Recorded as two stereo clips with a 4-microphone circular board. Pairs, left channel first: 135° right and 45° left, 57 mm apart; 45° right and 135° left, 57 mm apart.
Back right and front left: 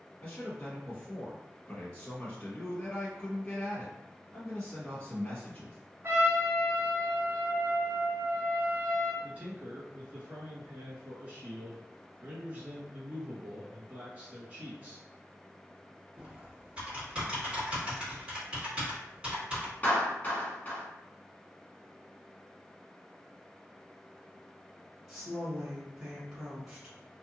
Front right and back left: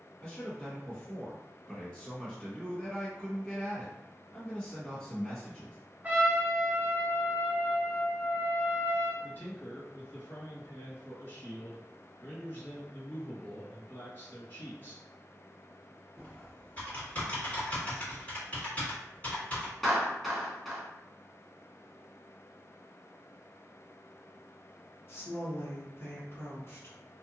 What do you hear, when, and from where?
0.2 s a man speaking: 90° right, 1.3 m
6.0 s a trumpet: 75° left, 1.2 m
9.2 s a man speaking: 5° right, 1.7 m
16.2 s typing on a keyboard: 10° right, 1.7 m
19.8 s a clap: 130° right, 1.1 m
25.1 s a woman speaking: 40° right, 1.5 m